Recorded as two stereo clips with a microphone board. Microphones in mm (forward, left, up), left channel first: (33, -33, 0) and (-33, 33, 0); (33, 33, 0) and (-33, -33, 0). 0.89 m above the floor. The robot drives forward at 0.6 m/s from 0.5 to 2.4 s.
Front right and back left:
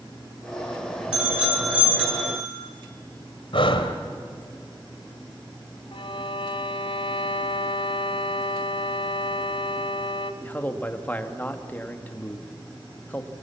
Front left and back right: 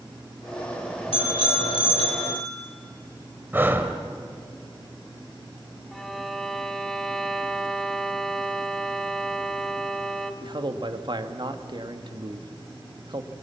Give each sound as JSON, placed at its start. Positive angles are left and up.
{"t": 1.1, "sound": "a bicycle bell", "azimuth_deg": 55, "distance_m": 8.0}
{"t": 3.5, "sound": "breathing", "azimuth_deg": -65, "distance_m": 1.9}
{"t": 5.9, "sound": "a violin", "azimuth_deg": -40, "distance_m": 1.5}
{"t": 10.4, "sound": "a man speaking", "azimuth_deg": -115, "distance_m": 1.8}